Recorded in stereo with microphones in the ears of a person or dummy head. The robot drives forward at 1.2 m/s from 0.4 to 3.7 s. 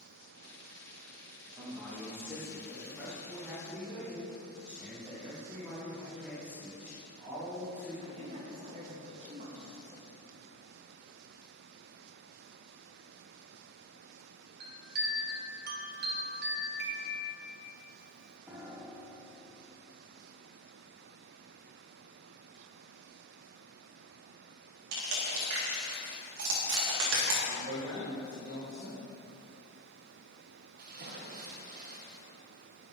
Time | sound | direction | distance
1.5 | a man speaking | 25° right (ahead or behind) | 2.5 m
8.0 | a man speaking | 45° right (ahead or behind) | 2.5 m
14.6 | a chime | 60° right (ahead or behind) | 1.7 m
18.5 | a piano | 5° right (ahead or behind) | 1.7 m
24.9 | crushing | 80° right | 2.5 m
27.4 | a man speaking | 40° right (ahead or behind) | 4.5 m
30.8 | a splash | 50° right (ahead or behind) | 1.6 m